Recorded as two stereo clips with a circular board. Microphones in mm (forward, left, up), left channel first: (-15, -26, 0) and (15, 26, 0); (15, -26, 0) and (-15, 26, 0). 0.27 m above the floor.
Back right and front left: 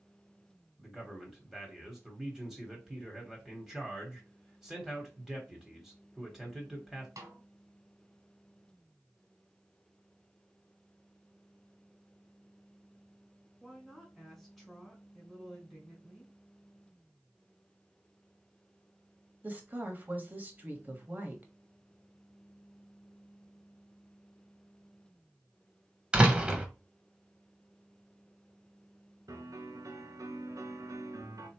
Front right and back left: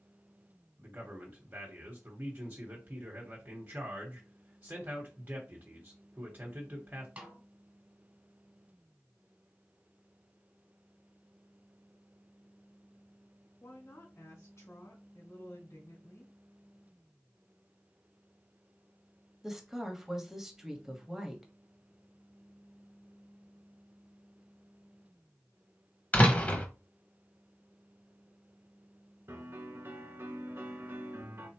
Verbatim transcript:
The government, that is, the regency that Peter had left in charge, sent out deputies who attempted to pass... Why not? Asked Trot, a little indignantly. The scarf was the streak of white.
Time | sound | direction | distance
0.8 | a man speaking | 145° left | 1.0 m
7.2 | a snare drum | 55° left | 1.6 m
13.6 | a woman speaking | 35° right | 2.5 m
19.4 | a woman speaking | 45° left | 1.0 m
26.1 | a door slam | 5° right | 0.8 m
29.3 | a piano | 70° left | 1.0 m